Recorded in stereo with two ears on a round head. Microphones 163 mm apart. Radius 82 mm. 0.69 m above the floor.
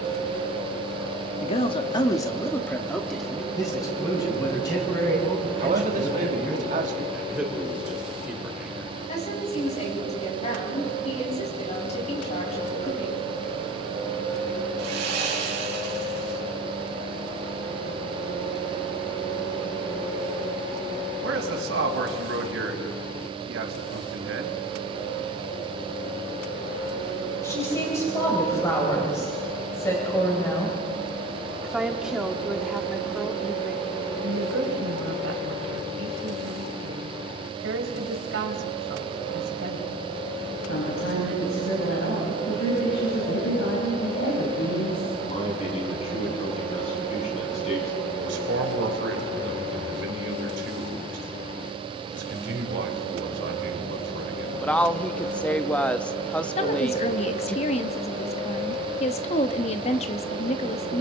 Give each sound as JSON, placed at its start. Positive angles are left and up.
{"t": 1.4, "sound": "a man speaking", "side_deg": 35, "distance_m": 1.0}
{"t": 3.5, "sound": "a man speaking", "side_deg": 20, "distance_m": 5.5}
{"t": 5.6, "sound": "a man speaking", "side_deg": -45, "distance_m": 1.4}
{"t": 7.1, "sound": "a man speaking", "side_deg": -5, "distance_m": 3.0}
{"t": 9.1, "sound": "a woman speaking", "side_deg": 40, "distance_m": 6.0}
{"t": 14.8, "sound": "sawing", "side_deg": -65, "distance_m": 5.0}
{"t": 21.2, "sound": "a man speaking", "side_deg": -80, "distance_m": 3.5}
{"t": 27.4, "sound": "a woman speaking", "side_deg": 15, "distance_m": 3.0}
{"t": 31.6, "sound": "a woman speaking", "side_deg": -5, "distance_m": 1.2}
{"t": 34.2, "sound": "a woman speaking", "side_deg": -80, "distance_m": 3.5}
{"t": 40.7, "sound": "a woman speaking", "side_deg": 80, "distance_m": 4.5}
{"t": 45.2, "sound": "a man speaking", "side_deg": 40, "distance_m": 7.0}
{"t": 48.2, "sound": "a man speaking", "side_deg": -70, "distance_m": 3.5}
{"t": 54.6, "sound": "a woman speaking", "side_deg": 5, "distance_m": 0.6}
{"t": 56.6, "sound": "a woman speaking", "side_deg": 35, "distance_m": 1.0}